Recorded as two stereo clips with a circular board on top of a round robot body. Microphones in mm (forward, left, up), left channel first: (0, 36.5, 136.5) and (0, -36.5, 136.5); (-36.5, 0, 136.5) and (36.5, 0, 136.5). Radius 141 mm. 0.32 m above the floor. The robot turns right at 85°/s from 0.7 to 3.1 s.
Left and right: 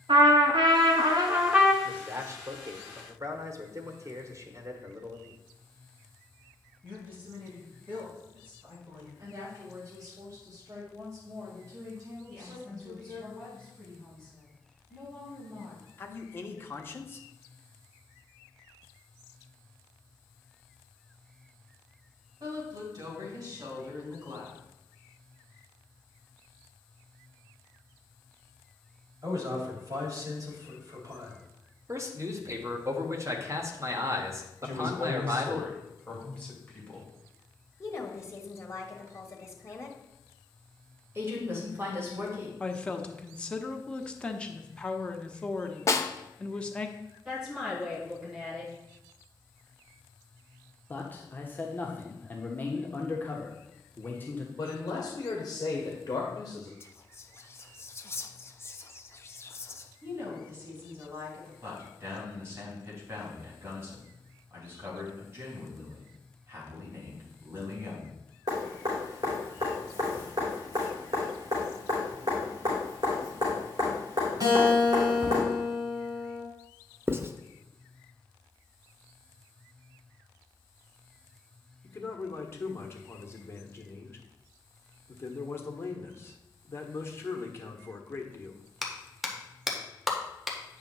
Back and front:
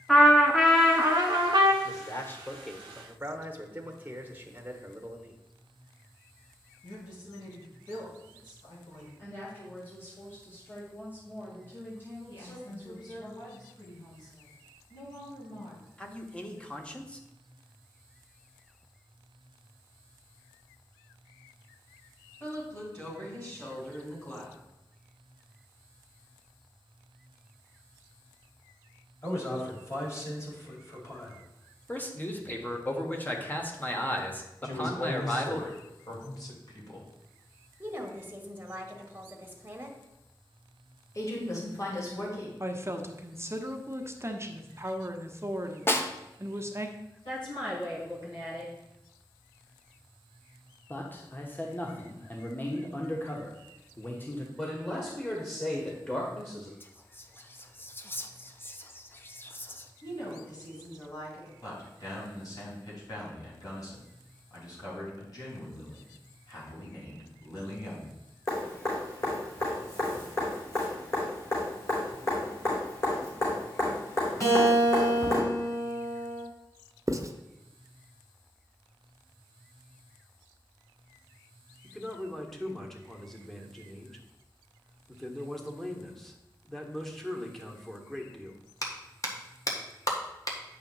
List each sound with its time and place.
0.1 s a trumpet: 90° right, 0.8 m; by 1.7 s straight ahead, 0.8 m
1.8 s a man speaking: 170° right, 1.1 m; by 5.4 s 60° right, 1.1 m
6.8 s a man speaking: 155° right, 4.5 m
9.2 s a woman speaking: 130° right, 2 m
12.3 s a woman speaking: 170° left, 4.5 m
16.0 s a man speaking: 115° left, 1.3 m
22.4 s a woman speaking: 125° right, 4 m
29.2 s a man speaking: 130° right, 2.5 m
31.9 s a man speaking: 120° right, 1.5 m
34.6 s a man speaking: 160° left, 3 m
37.8 s a woman speaking: 55° left, 1.4 m
41.1 s a woman speaking: 145° right, 2.5 m
42.6 s a woman speaking: 20° left, 1.1 m
45.9 s a snare drum: 130° left, 0.9 m
47.2 s a woman speaking: 175° right, 4 m
50.9 s a man speaking: 135° left, 1.2 m
54.6 s a man speaking: 115° left, 1.8 m
56.8 s whispering: 130° left, 1.1 m
60.0 s a woman speaking: 150° right, 3.5 m
61.6 s a man speaking: 145° right, 3.5 m
68.5 s dripping: 130° right, 4 m
74.4 s a guitar: 130° right, 3.5 m
77.1 s writing: 35° right, 0.8 m
81.8 s a man speaking: 100° left, 1.5 m
88.8 s a clap: 175° right, 1.6 m